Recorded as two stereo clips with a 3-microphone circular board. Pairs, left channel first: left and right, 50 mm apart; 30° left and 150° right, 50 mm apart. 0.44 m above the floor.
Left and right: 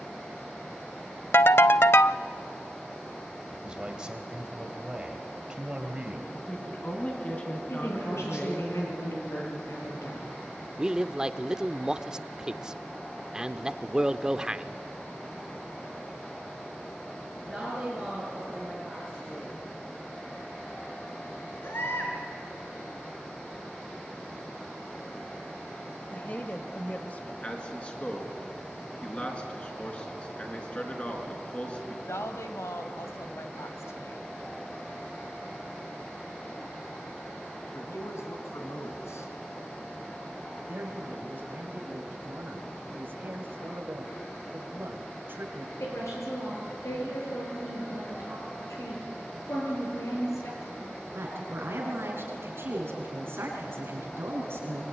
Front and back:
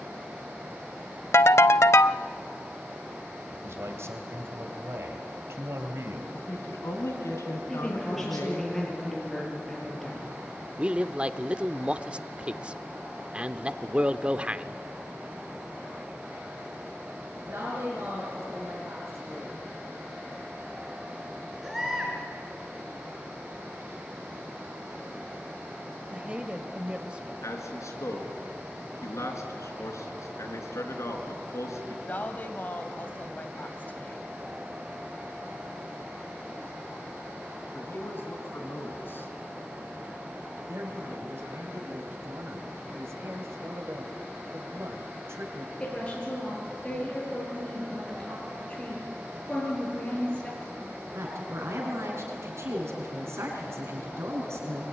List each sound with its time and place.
1.3 s a ringtone: 55° left, 0.6 m
3.5 s a man speaking: 160° right, 3 m
6.3 s a woman speaking: 30° left, 4 m
7.7 s a woman speaking: 115° left, 8.5 m
10.8 s a man speaking: 140° right, 0.7 m
17.5 s a woman speaking: 170° left, 6 m
21.6 s a baby crying: 130° left, 5 m
26.1 s a woman speaking: 145° left, 1.5 m
27.4 s a man speaking: 25° left, 4.5 m
32.0 s a woman speaking: 80° left, 2.5 m
37.7 s a man speaking: 75° left, 3.5 m
40.6 s a man speaking: 130° right, 3 m
45.8 s a woman speaking: 100° left, 9 m
51.1 s a woman speaking: 125° right, 5.5 m